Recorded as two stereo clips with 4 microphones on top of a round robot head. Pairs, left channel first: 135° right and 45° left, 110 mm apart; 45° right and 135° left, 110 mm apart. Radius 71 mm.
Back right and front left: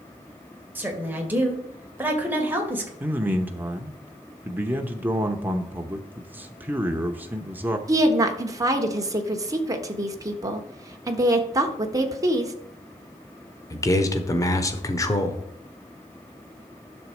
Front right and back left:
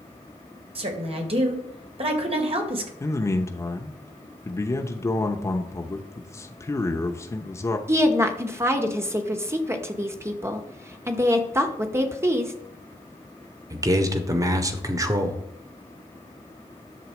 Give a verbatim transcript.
Certainly I do, but I could not help his... In the meantime, it began to dawn upon the public that the superior of Saint Lazare... He had not confided his sacred secret to these people, and they had thought what they pleased. I gazed at the mass of control.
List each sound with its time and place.
0.8 s a woman speaking: 120° left, 2 m
3.0 s a man speaking: 10° right, 0.8 m
7.9 s a woman speaking: 85° left, 1.0 m
13.7 s a man speaking: straight behind, 1.2 m